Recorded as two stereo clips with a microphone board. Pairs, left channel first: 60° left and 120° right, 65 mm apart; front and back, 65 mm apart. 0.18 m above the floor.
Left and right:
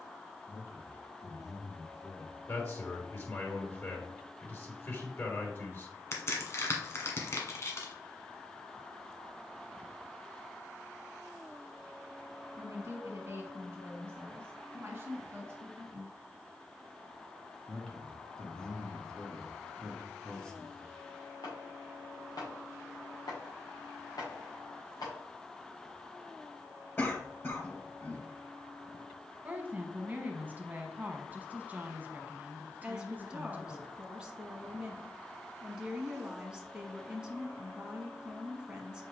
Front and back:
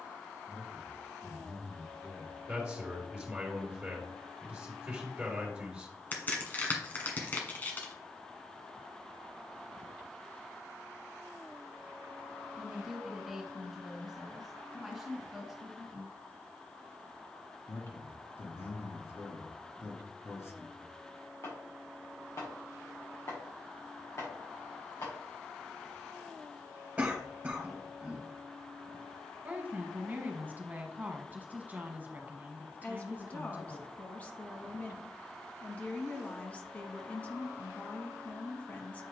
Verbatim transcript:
That, sir, is my own affair. It is sufficient that I do so. When they do get a date for Julia says, why shouldn't folks be happy? No, the dream of Florida. No, Nelson. For example, Mary wants to buy a car, just as John is reckoning. As with dogs, of course, there were many. And during their lives, they were intimate and valued home and friends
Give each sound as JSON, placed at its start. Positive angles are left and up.
{"t": 0.5, "sound": "a man speaking", "azimuth_deg": 85, "distance_m": 2.0}
{"t": 2.5, "sound": "a man speaking", "azimuth_deg": 105, "distance_m": 3.5}
{"t": 6.1, "sound": "a crack", "azimuth_deg": 50, "distance_m": 1.5}
{"t": 12.6, "sound": "a woman speaking", "azimuth_deg": -95, "distance_m": 2.0}
{"t": 17.7, "sound": "a man speaking", "azimuth_deg": -15, "distance_m": 1.9}
{"t": 21.4, "sound": "chopping", "azimuth_deg": 40, "distance_m": 4.0}
{"t": 27.0, "sound": "a cough", "azimuth_deg": 115, "distance_m": 3.0}
{"t": 29.4, "sound": "a woman speaking", "azimuth_deg": -150, "distance_m": 1.1}
{"t": 32.8, "sound": "a woman speaking", "azimuth_deg": -50, "distance_m": 1.2}